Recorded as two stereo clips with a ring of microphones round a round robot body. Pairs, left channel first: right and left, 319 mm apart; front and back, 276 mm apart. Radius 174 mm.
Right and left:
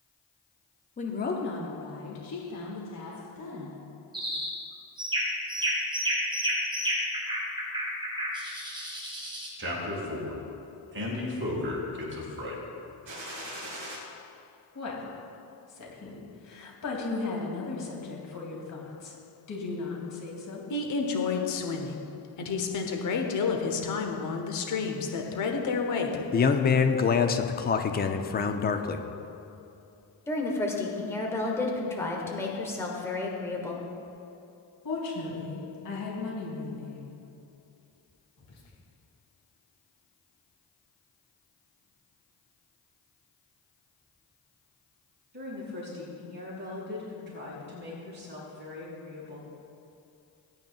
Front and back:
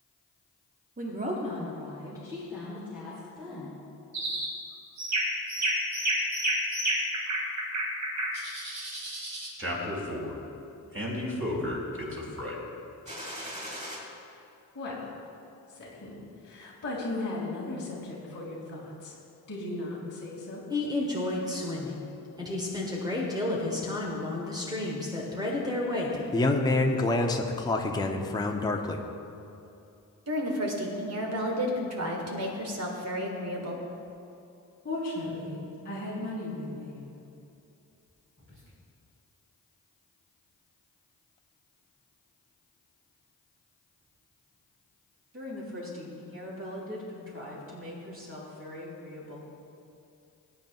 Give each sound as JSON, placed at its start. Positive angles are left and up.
{"t": 1.0, "sound": "a woman speaking", "azimuth_deg": -145, "distance_m": 1.3}
{"t": 4.1, "sound": "a bird", "azimuth_deg": 165, "distance_m": 2.0}
{"t": 9.6, "sound": "a man speaking", "azimuth_deg": 140, "distance_m": 3.0}
{"t": 13.1, "sound": "a gunshot", "azimuth_deg": 120, "distance_m": 4.5}
{"t": 14.8, "sound": "a woman speaking", "azimuth_deg": -55, "distance_m": 3.0}
{"t": 20.7, "sound": "a woman speaking", "azimuth_deg": -105, "distance_m": 1.5}
{"t": 26.3, "sound": "a man speaking", "azimuth_deg": -65, "distance_m": 0.9}
{"t": 30.3, "sound": "a woman speaking", "azimuth_deg": -170, "distance_m": 1.9}
{"t": 34.9, "sound": "a woman speaking", "azimuth_deg": -65, "distance_m": 4.0}
{"t": 38.4, "sound": "whispering", "azimuth_deg": -125, "distance_m": 4.5}
{"t": 45.3, "sound": "a woman speaking", "azimuth_deg": 145, "distance_m": 4.5}